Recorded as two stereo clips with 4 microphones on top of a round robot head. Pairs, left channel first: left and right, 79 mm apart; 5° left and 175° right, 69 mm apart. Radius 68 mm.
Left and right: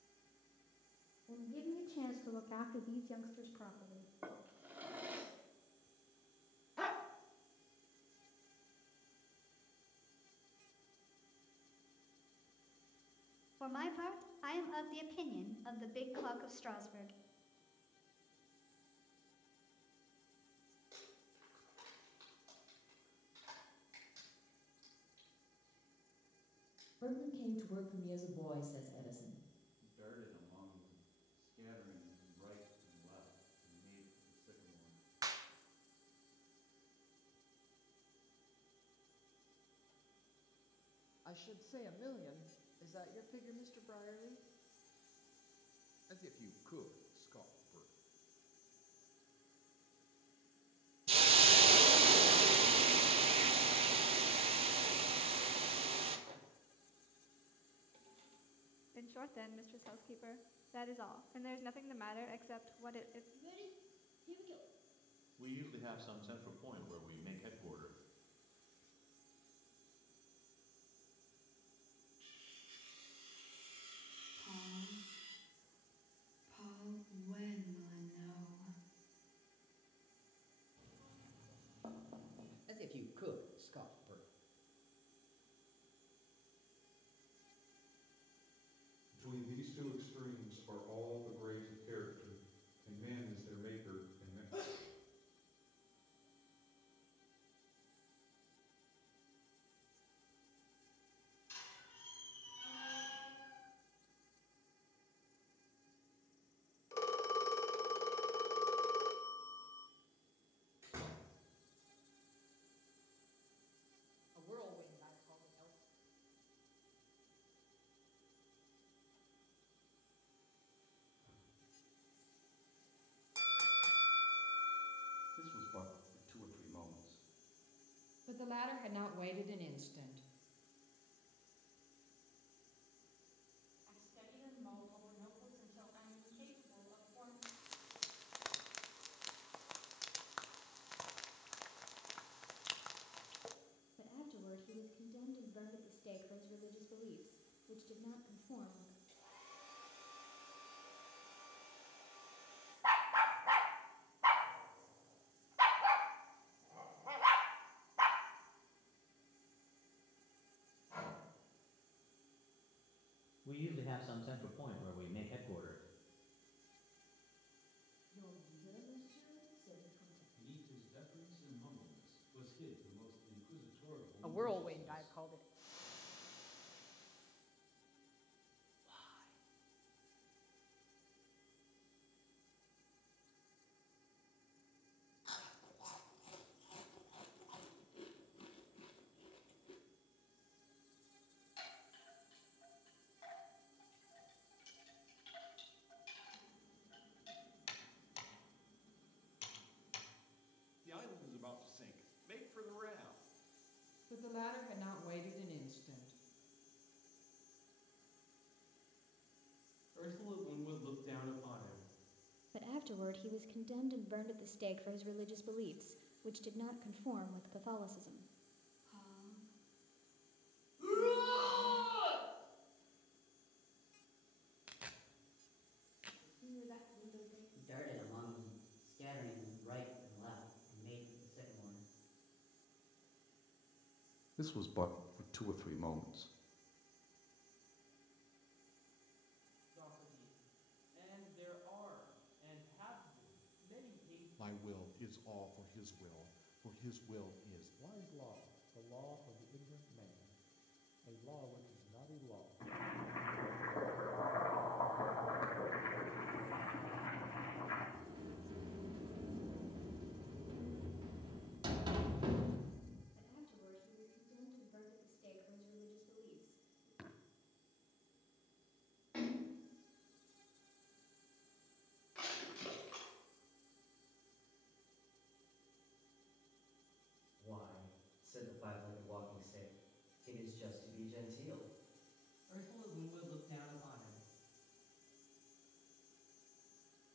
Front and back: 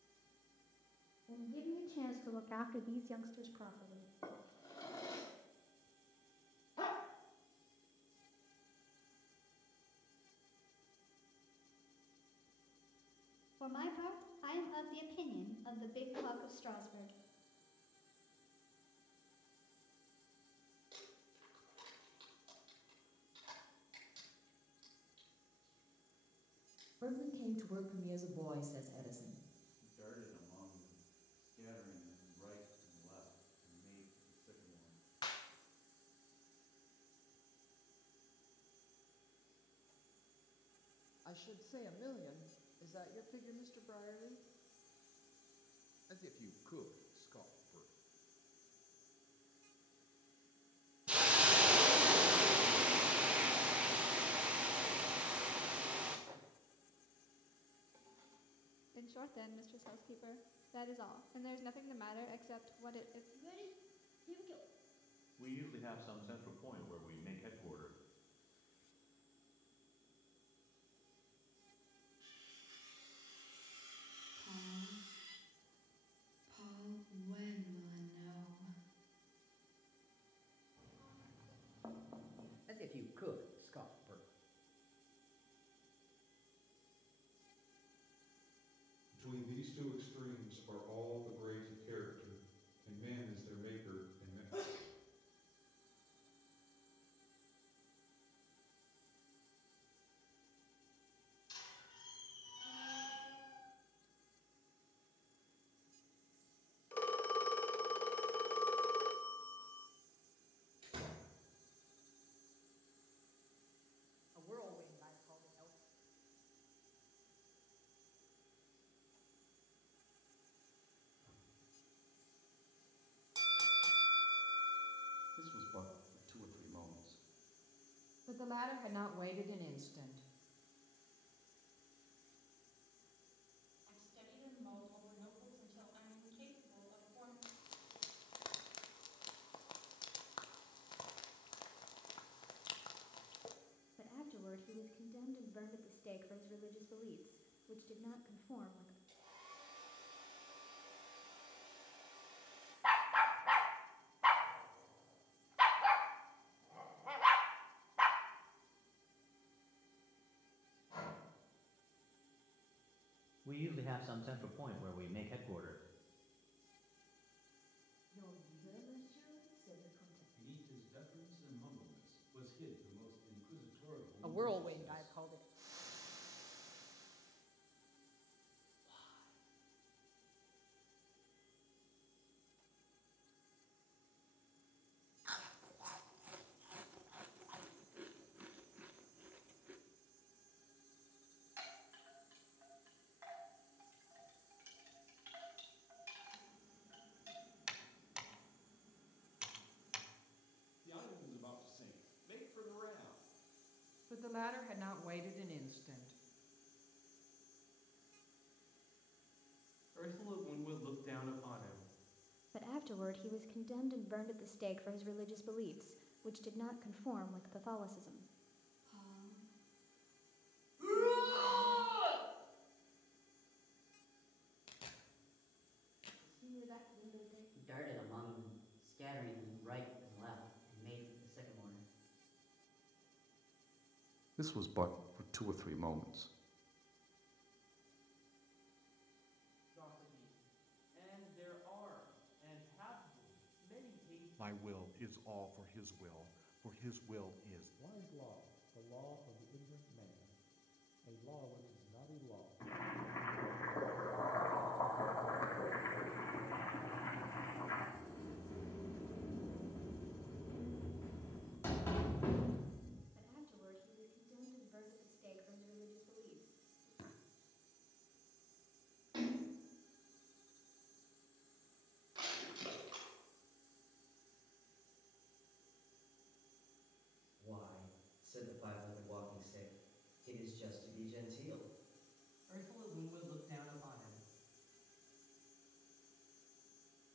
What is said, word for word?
and give me a chance to look after these youngsters properly. For my part, I am of the opinion of the big clock of Strasbourg. Franklin came to work for me as a boy, says Edison. He darted among them, scattering them right and left, and made for the sycamore. I should say a million. Is that your figure, Mister Brierly? As if you could, scoffed Bert. In short then, Mistress Housekeeper, that is all, and there's nothing the matter except what it is. Ready? Here we go. We usually have some central point where we make headquarters. Paul, Paul, when will I know? As if you could, scoffed Bert. Between these two extremes are all the grades of character, and man is their maker and maker. A whirlwind, I call it, Elf. This was but for two or three moments. But the latter had not waited an instant. I studied and mulled over notebooks until I am incapable of forming. But afterward he was condemned and burned at the stake for his religious beliefs, which did not conform like... We usually have some central point where we make headquarters. Your leader, monsieur, said the Comte. Beneath his deference and humbleness was hid the most inquisitorial... A whirlwind, I called it. Why? The island is about to sink. Make for the raft. But the latter had not waited an instant. Ursula Winwood looked down upon him. But afterward he was condemned and burned at the stake for his religious beliefs, which did not conform with Catholicism. Paul. Near that window thing. He darted among them, scattering them right and left, and made for the sycamore. This was but for two or three moments. Doctor Dean, and there are, and have been, many cases... My will is all for his will, for his will is... Blind law, the law of the ignorant man, a law which is not a law. For his religious beliefs. Why, said the five-legged walking stick, it is just to be genteel. Ursula Winwood looked down upon him.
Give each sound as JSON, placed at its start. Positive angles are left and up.
{"t": 1.3, "sound": "a woman speaking", "azimuth_deg": 30, "distance_m": 2.0}
{"t": 4.2, "sound": "a drawer", "azimuth_deg": -35, "distance_m": 1.2}
{"t": 6.8, "sound": "a dog barking", "azimuth_deg": 0, "distance_m": 1.2}
{"t": 13.6, "sound": "a woman speaking", "azimuth_deg": 5, "distance_m": 1.8}
{"t": 16.1, "sound": "a whoosh", "azimuth_deg": 95, "distance_m": 1.0}
{"t": 20.9, "sound": "crumpling", "azimuth_deg": -155, "distance_m": 5.0}
{"t": 27.0, "sound": "a woman speaking", "azimuth_deg": 140, "distance_m": 1.9}
{"t": 29.8, "sound": "a man speaking", "azimuth_deg": -75, "distance_m": 2.5}
{"t": 35.2, "sound": "a clap", "azimuth_deg": -45, "distance_m": 0.9}
{"t": 41.2, "sound": "a woman speaking", "azimuth_deg": 40, "distance_m": 0.9}
{"t": 46.1, "sound": "a man speaking", "azimuth_deg": 45, "distance_m": 1.0}
{"t": 51.1, "sound": "a hiss", "azimuth_deg": -95, "distance_m": 0.9}
{"t": 56.3, "sound": "a microwave", "azimuth_deg": -110, "distance_m": 1.0}
{"t": 58.9, "sound": "a woman speaking", "azimuth_deg": 20, "distance_m": 0.7}
{"t": 63.3, "sound": "a child speaking", "azimuth_deg": -90, "distance_m": 1.9}
{"t": 65.4, "sound": "a man speaking", "azimuth_deg": -60, "distance_m": 2.0}
{"t": 72.2, "sound": "cutlery clinking", "azimuth_deg": -120, "distance_m": 2.0}
{"t": 74.4, "sound": "a woman speaking", "azimuth_deg": 170, "distance_m": 3.0}
{"t": 80.8, "sound": "knocking", "azimuth_deg": -110, "distance_m": 1.5}
{"t": 82.7, "sound": "a man speaking", "azimuth_deg": -105, "distance_m": 1.1}
{"t": 89.1, "sound": "a man speaking", "azimuth_deg": -150, "distance_m": 5.5}
{"t": 94.5, "sound": "a sneeze", "azimuth_deg": 55, "distance_m": 3.5}
{"t": 101.5, "sound": "a squeak", "azimuth_deg": 25, "distance_m": 4.5}
{"t": 106.9, "sound": "a phone ringing", "azimuth_deg": 55, "distance_m": 0.6}
{"t": 110.8, "sound": "a door slam", "azimuth_deg": -155, "distance_m": 2.5}
{"t": 114.3, "sound": "a woman speaking", "azimuth_deg": -115, "distance_m": 1.4}
{"t": 121.2, "sound": "a whoosh", "azimuth_deg": -115, "distance_m": 3.5}
{"t": 123.3, "sound": "a bell", "azimuth_deg": -150, "distance_m": 0.5}
{"t": 125.4, "sound": "a man speaking", "azimuth_deg": 170, "distance_m": 2.0}
{"t": 128.3, "sound": "a woman speaking", "azimuth_deg": -115, "distance_m": 1.2}
{"t": 133.9, "sound": "a woman speaking", "azimuth_deg": -160, "distance_m": 7.0}
{"t": 137.4, "sound": "frying", "azimuth_deg": 0, "distance_m": 0.7}
{"t": 144.0, "sound": "a woman speaking", "azimuth_deg": 70, "distance_m": 1.0}
{"t": 149.1, "sound": "a hair dryer", "azimuth_deg": 175, "distance_m": 6.0}
{"t": 152.8, "sound": "a dog barking", "azimuth_deg": -105, "distance_m": 0.9}
{"t": 160.9, "sound": "breathing", "azimuth_deg": 30, "distance_m": 3.5}
{"t": 163.4, "sound": "a man speaking", "azimuth_deg": 130, "distance_m": 1.3}
{"t": 168.1, "sound": "a woman speaking", "azimuth_deg": 60, "distance_m": 2.5}
{"t": 170.3, "sound": "a man speaking", "azimuth_deg": 135, "distance_m": 5.0}
{"t": 174.2, "sound": "a woman speaking", "azimuth_deg": 175, "distance_m": 0.7}
{"t": 175.6, "sound": "frying", "azimuth_deg": 145, "distance_m": 1.9}
{"t": 178.8, "sound": "whispering", "azimuth_deg": -15, "distance_m": 1.9}
{"t": 185.2, "sound": "chewing", "azimuth_deg": 125, "distance_m": 0.8}
{"t": 191.6, "sound": "a chime", "azimuth_deg": 130, "distance_m": 6.0}
{"t": 196.3, "sound": "typing on a keyboard", "azimuth_deg": 105, "distance_m": 1.5}
{"t": 200.8, "sound": "a man speaking", "azimuth_deg": -15, "distance_m": 2.5}
{"t": 204.1, "sound": "a woman speaking", "azimuth_deg": 115, "distance_m": 1.1}
{"t": 209.9, "sound": "a man speaking", "azimuth_deg": 75, "distance_m": 3.0}
{"t": 212.5, "sound": "a woman speaking", "azimuth_deg": -85, "distance_m": 0.7}
{"t": 218.8, "sound": "a woman speaking", "azimuth_deg": 180, "distance_m": 3.5}
{"t": 220.8, "sound": "a shout", "azimuth_deg": 130, "distance_m": 7.0}
{"t": 224.7, "sound": "tearing paper", "azimuth_deg": -20, "distance_m": 1.1}
{"t": 226.2, "sound": "a woman speaking", "azimuth_deg": 155, "distance_m": 2.5}
{"t": 227.6, "sound": "a man speaking", "azimuth_deg": 120, "distance_m": 4.5}
{"t": 234.4, "sound": "a man speaking", "azimuth_deg": 140, "distance_m": 0.8}
{"t": 239.8, "sound": "a man speaking", "azimuth_deg": -90, "distance_m": 2.5}
{"t": 244.4, "sound": "a man speaking", "azimuth_deg": 125, "distance_m": 0.9}
{"t": 247.8, "sound": "a man speaking", "azimuth_deg": 35, "distance_m": 1.2}
{"t": 252.6, "sound": "boiling", "azimuth_deg": 50, "distance_m": 3.5}
{"t": 257.9, "sound": "a sliding door", "azimuth_deg": -65, "distance_m": 1.9}
{"t": 263.1, "sound": "a woman speaking", "azimuth_deg": 120, "distance_m": 4.0}
{"t": 267.0, "sound": "tapping", "azimuth_deg": -5, "distance_m": 2.0}
{"t": 269.1, "sound": "a splash", "azimuth_deg": 170, "distance_m": 6.0}
{"t": 272.1, "sound": "crushing", "azimuth_deg": 170, "distance_m": 5.5}
{"t": 277.4, "sound": "a man speaking", "azimuth_deg": -170, "distance_m": 6.5}
{"t": 282.5, "sound": "a man speaking", "azimuth_deg": 135, "distance_m": 7.0}